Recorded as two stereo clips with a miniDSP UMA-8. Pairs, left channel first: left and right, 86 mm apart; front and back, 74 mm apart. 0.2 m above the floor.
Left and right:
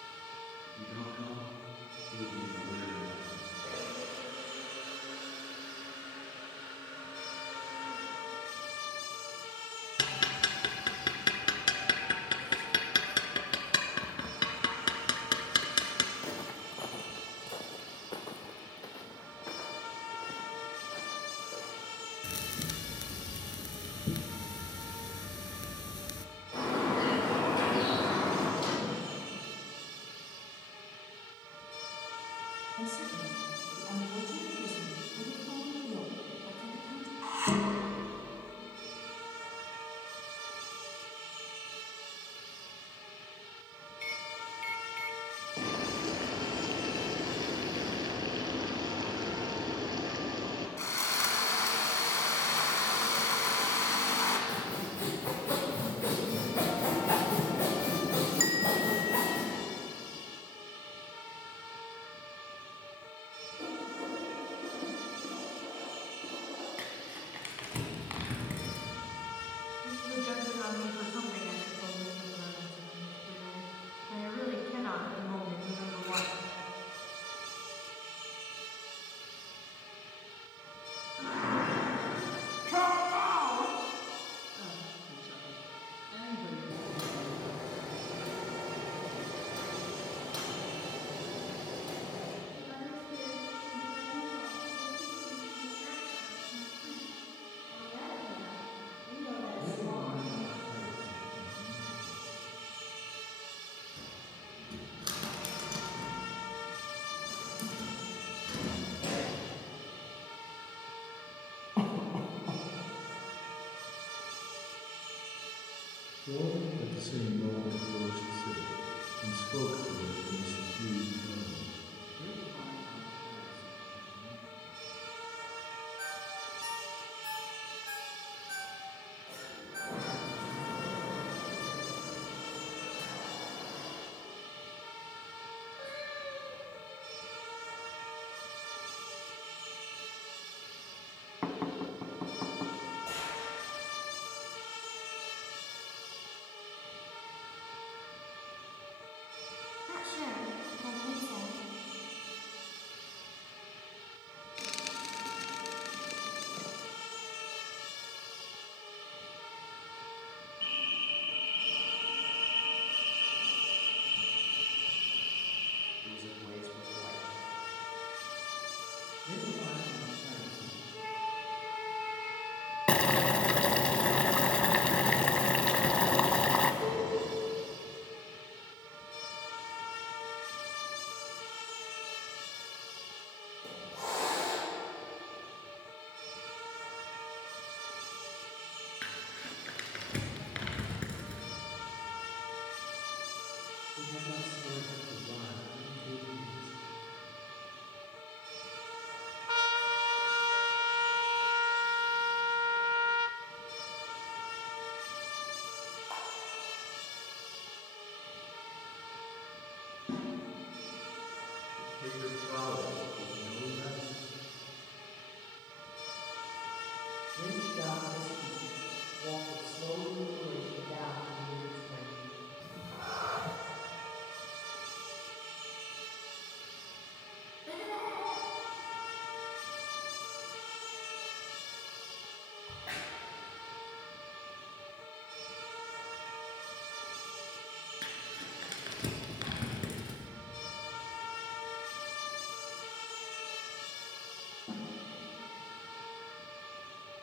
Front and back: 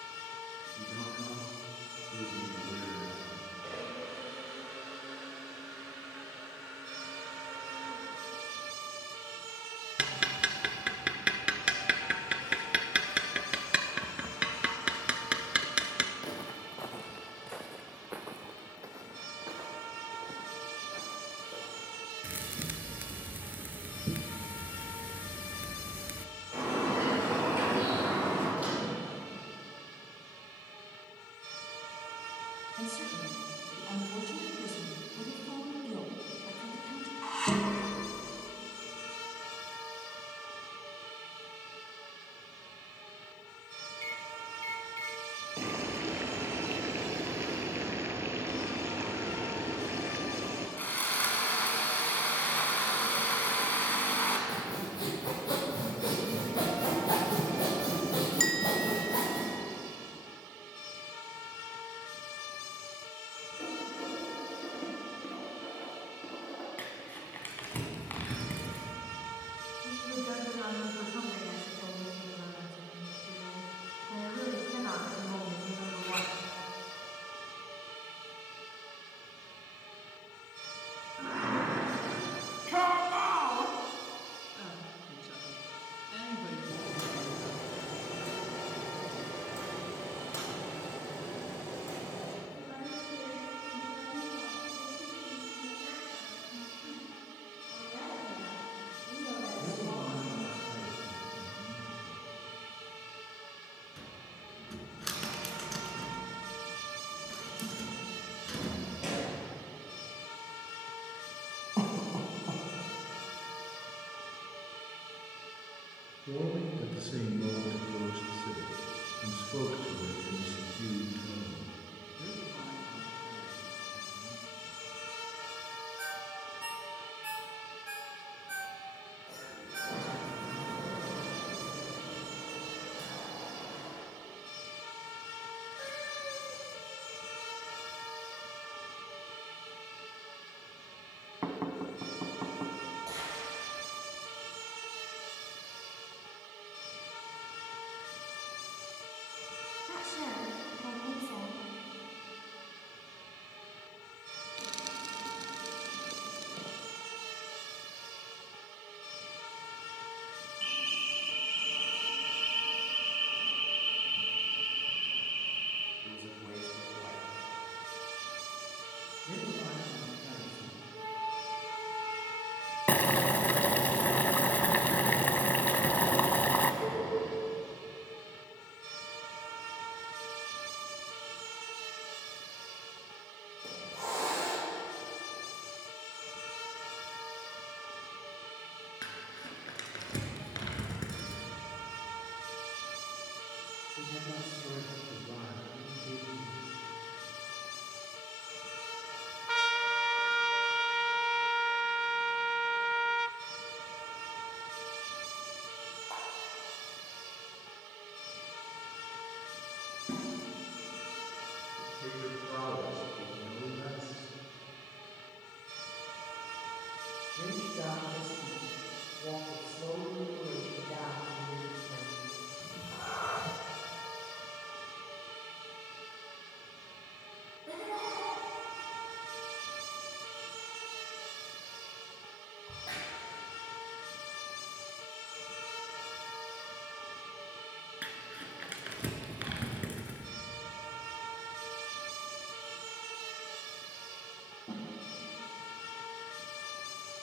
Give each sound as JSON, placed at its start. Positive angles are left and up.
{"t": 0.7, "sound": "a man speaking", "azimuth_deg": 30, "distance_m": 2.5}
{"t": 3.6, "sound": "a blender", "azimuth_deg": -95, "distance_m": 4.5}
{"t": 10.0, "sound": "ticking", "azimuth_deg": 110, "distance_m": 0.8}
{"t": 16.2, "sound": "footsteps", "azimuth_deg": 30, "distance_m": 1.5}
{"t": 22.2, "sound": "a thud", "azimuth_deg": 120, "distance_m": 0.7}
{"t": 26.5, "sound": "a bird", "azimuth_deg": 125, "distance_m": 4.5}
{"t": 28.6, "sound": "a microwave", "azimuth_deg": 110, "distance_m": 5.5}
{"t": 32.8, "sound": "a woman speaking", "azimuth_deg": -85, "distance_m": 1.8}
{"t": 37.2, "sound": "dishes clattering", "azimuth_deg": -70, "distance_m": 0.8}
{"t": 44.0, "sound": "a microwave", "azimuth_deg": -25, "distance_m": 1.2}
{"t": 45.6, "sound": "boiling", "azimuth_deg": -125, "distance_m": 1.1}
{"t": 50.8, "sound": "sawing", "azimuth_deg": 55, "distance_m": 1.5}
{"t": 54.5, "sound": "sawing", "azimuth_deg": 30, "distance_m": 3.5}
{"t": 58.4, "sound": "a bell", "azimuth_deg": -75, "distance_m": 1.3}
{"t": 63.6, "sound": "writing", "azimuth_deg": -65, "distance_m": 3.5}
{"t": 66.8, "sound": "crumpling", "azimuth_deg": -40, "distance_m": 1.9}
{"t": 69.8, "sound": "a woman speaking", "azimuth_deg": 170, "distance_m": 2.0}
{"t": 76.0, "sound": "a clink", "azimuth_deg": -55, "distance_m": 1.1}
{"t": 81.2, "sound": "a whoosh", "azimuth_deg": -125, "distance_m": 2.5}
{"t": 82.7, "sound": "a shout", "azimuth_deg": -120, "distance_m": 1.5}
{"t": 84.5, "sound": "a woman speaking", "azimuth_deg": -90, "distance_m": 2.0}
{"t": 86.7, "sound": "boiling", "azimuth_deg": -50, "distance_m": 3.0}
{"t": 92.5, "sound": "a woman speaking", "azimuth_deg": 170, "distance_m": 2.5}
{"t": 97.7, "sound": "a woman speaking", "azimuth_deg": 45, "distance_m": 3.0}
{"t": 99.6, "sound": "a man speaking", "azimuth_deg": 100, "distance_m": 3.0}
{"t": 104.0, "sound": "a cupboard door", "azimuth_deg": -85, "distance_m": 2.0}
{"t": 109.0, "sound": "a gunshot", "azimuth_deg": 100, "distance_m": 3.5}
{"t": 111.8, "sound": "a cough", "azimuth_deg": -155, "distance_m": 1.1}
{"t": 116.3, "sound": "a man speaking", "azimuth_deg": 105, "distance_m": 2.0}
{"t": 122.2, "sound": "a man speaking", "azimuth_deg": -115, "distance_m": 2.0}
{"t": 126.0, "sound": "a ringtone", "azimuth_deg": -115, "distance_m": 1.3}
{"t": 129.3, "sound": "a sliding door", "azimuth_deg": -30, "distance_m": 4.5}
{"t": 135.7, "sound": "a cat meowing", "azimuth_deg": 90, "distance_m": 2.5}
{"t": 141.4, "sound": "knocking", "azimuth_deg": -160, "distance_m": 0.8}
{"t": 143.1, "sound": "a gunshot", "azimuth_deg": 145, "distance_m": 2.5}
{"t": 149.9, "sound": "a woman speaking", "azimuth_deg": -25, "distance_m": 1.9}
{"t": 154.6, "sound": "frying", "azimuth_deg": 180, "distance_m": 0.9}
{"t": 160.6, "sound": "an alarm", "azimuth_deg": 65, "distance_m": 1.5}
{"t": 166.0, "sound": "a man speaking", "azimuth_deg": -130, "distance_m": 2.0}
{"t": 169.2, "sound": "a man speaking", "azimuth_deg": -125, "distance_m": 3.5}
{"t": 170.9, "sound": "a flute", "azimuth_deg": -175, "distance_m": 0.9}
{"t": 172.9, "sound": "boiling", "azimuth_deg": 30, "distance_m": 0.7}
{"t": 176.8, "sound": "a cowbell", "azimuth_deg": 125, "distance_m": 1.7}
{"t": 183.6, "sound": "a hiss", "azimuth_deg": 135, "distance_m": 5.5}
{"t": 189.0, "sound": "crumpling", "azimuth_deg": 15, "distance_m": 1.5}
{"t": 194.0, "sound": "a man speaking", "azimuth_deg": -70, "distance_m": 4.0}
{"t": 199.5, "sound": "a trumpet", "azimuth_deg": -95, "distance_m": 0.5}
{"t": 206.1, "sound": "a camera shutter", "azimuth_deg": 5, "distance_m": 5.0}
{"t": 210.1, "sound": "a snare drum", "azimuth_deg": 60, "distance_m": 3.5}
{"t": 211.8, "sound": "a woman speaking", "azimuth_deg": -25, "distance_m": 2.5}
{"t": 217.4, "sound": "a woman speaking", "azimuth_deg": -70, "distance_m": 4.0}
{"t": 222.6, "sound": "a cat meowing", "azimuth_deg": -55, "distance_m": 0.8}
{"t": 227.7, "sound": "laughter", "azimuth_deg": 160, "distance_m": 3.5}
{"t": 232.7, "sound": "a crack", "azimuth_deg": -30, "distance_m": 5.0}
{"t": 238.0, "sound": "crumpling", "azimuth_deg": -115, "distance_m": 1.5}
{"t": 244.7, "sound": "a snare drum", "azimuth_deg": -25, "distance_m": 5.0}